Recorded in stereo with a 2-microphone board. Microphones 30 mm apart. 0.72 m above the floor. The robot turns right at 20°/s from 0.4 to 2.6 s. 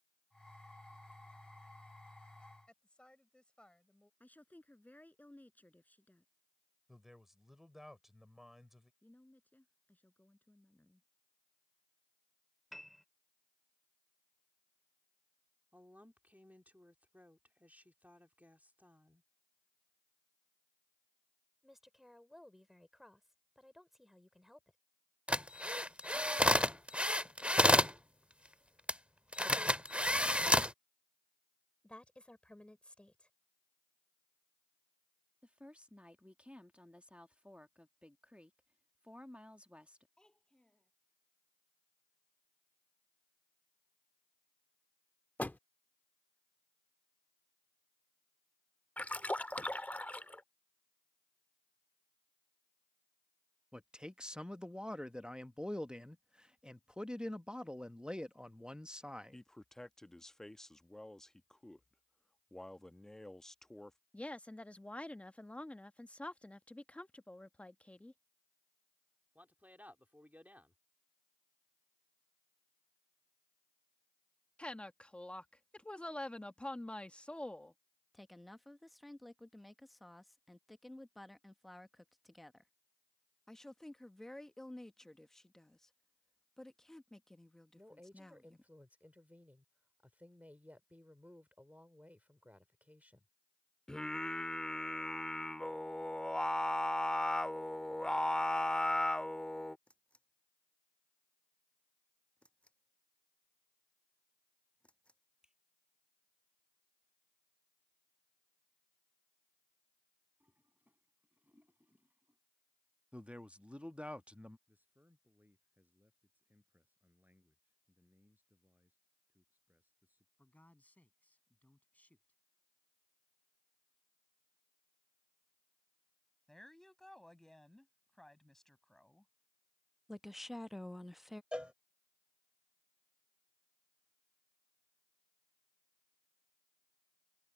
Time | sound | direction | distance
2.7 | a woman speaking | 35° left (ahead or behind) | ?
4.2 | a woman speaking | 65° left (ahead or behind) | ?
6.9 | a man speaking | 10° right (ahead or behind) | ?
9.0 | a woman speaking | 65° left (ahead or behind) | ?
12.7 | a piano | centre (ahead or behind) | ?
15.7 | a woman speaking | 65° right (ahead or behind) | ?
21.6 | a woman speaking | 10° right (ahead or behind) | ?
25.3 | a drill | 40° right (ahead or behind) | ?
31.8 | a woman speaking | 40° left (ahead or behind) | ?
35.4 | a woman speaking | 40° right (ahead or behind) | ?
40.2 | a child speaking | 25° left (ahead or behind) | ?
45.4 | a door slam | 80° left | ?
49.0 | a splash | 60° left (ahead or behind) | ?
53.7 | a man speaking | 30° right (ahead or behind) | ?
59.3 | a man speaking | 15° left (ahead or behind) | ?
64.1 | a woman speaking | 45° left (ahead or behind) | ?
69.3 | a man speaking | 65° right (ahead or behind) | ?
74.6 | a woman speaking | 40° left (ahead or behind) | ?
78.1 | a woman speaking | centre (ahead or behind) | ?
83.5 | a woman speaking | 15° left (ahead or behind) | ?
87.7 | a woman speaking | 60° right (ahead or behind) | ?
93.9 | singing | 25° left (ahead or behind) | ?
99.9 | a camera shutter | 40° left (ahead or behind) | ?
105.4 | a finger snap | 25° right (ahead or behind) | ?
110.4 | a toilet flushing | 80° right | ?
113.1 | a man speaking | 40° right (ahead or behind) | ?
114.7 | a man speaking | 85° right | ?
120.4 | a man speaking | 55° left (ahead or behind) | ?
126.5 | a woman speaking | 15° left (ahead or behind) | ?
130.1 | a woman speaking | 10° right (ahead or behind) | ?
131.5 | a cowbell | 35° right (ahead or behind) | ?